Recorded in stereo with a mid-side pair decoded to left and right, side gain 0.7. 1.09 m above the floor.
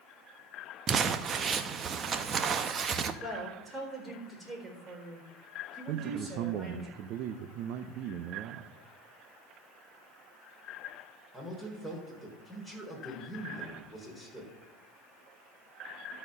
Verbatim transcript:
Well, tell the Duke to take it from you. He would do so if I entered. To believe that he might be in the lab. Hamilton felt that the future of the Union was at stake.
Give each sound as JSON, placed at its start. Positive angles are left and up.
{"t": 0.9, "sound": "crumpling", "azimuth_deg": -35, "distance_m": 0.7}
{"t": 3.2, "sound": "a man speaking", "azimuth_deg": -20, "distance_m": 4.0}
{"t": 5.9, "sound": "a man speaking", "azimuth_deg": -60, "distance_m": 0.7}
{"t": 11.3, "sound": "a man speaking", "azimuth_deg": -5, "distance_m": 4.0}